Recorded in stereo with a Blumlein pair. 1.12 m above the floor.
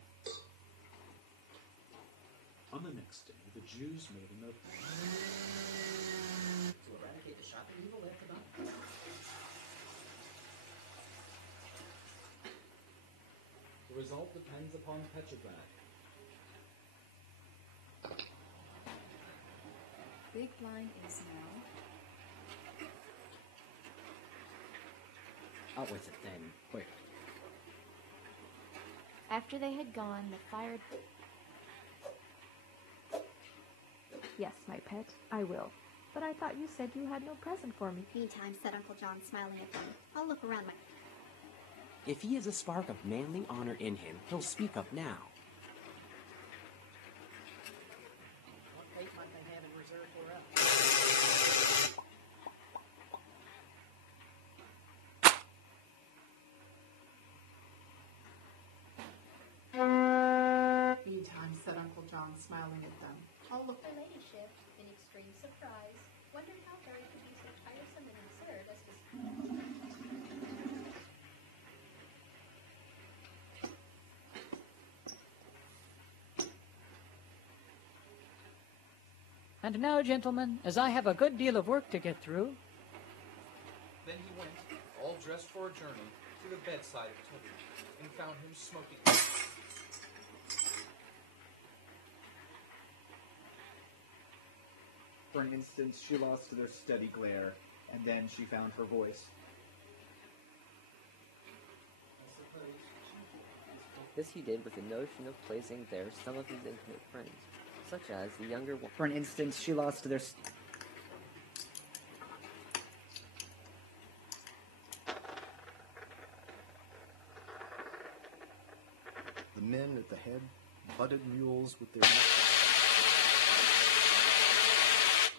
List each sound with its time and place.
0.3 s a cowbell: 30° right, 4.5 m
2.7 s a man speaking: 10° left, 3.5 m
4.6 s a blender: 60° right, 0.5 m
6.8 s a man speaking: 65° right, 6 m
8.5 s a toilet flushing: 25° right, 6 m
13.9 s a man speaking: 40° right, 3.5 m
18.0 s breathing: 45° right, 5.5 m
20.3 s a woman speaking: 55° left, 2 m
25.8 s a man speaking: 15° left, 1.1 m
29.3 s a woman speaking: 25° right, 1.4 m
30.9 s a whoosh: straight ahead, 3 m
34.4 s a woman speaking: 20° left, 0.8 m
38.1 s a woman speaking: 60° left, 1.3 m
39.7 s a gunshot: 55° left, 2 m
42.1 s a woman speaking: 25° left, 1.0 m
48.7 s a man speaking: 55° right, 1.7 m
50.6 s a buzzer: 60° left, 1.5 m
52.0 s a pop: 70° left, 0.6 m
55.2 s a rattle: 40° right, 0.5 m
59.7 s a flute: 35° left, 1.5 m
61.0 s a woman speaking: 55° right, 3 m
63.8 s a woman speaking: 50° left, 4 m
69.1 s a splash: 20° right, 3 m
73.6 s a squeak: 65° right, 1.4 m
79.6 s a man speaking: 30° left, 0.6 m
84.0 s a man speaking: 20° right, 4.5 m
89.1 s breaking glass: 30° right, 6.5 m
95.3 s a man speaking: 65° left, 0.8 m
102.2 s a man speaking: 65° right, 6.5 m
104.2 s a man speaking: 10° right, 1.0 m
109.0 s a man speaking: 10° right, 0.9 m
110.4 s crushing: 45° left, 1.7 m
115.1 s a dropped coin: straight ahead, 1.4 m
119.5 s a man speaking: 60° right, 0.6 m
122.0 s a hiss: 55° left, 1.0 m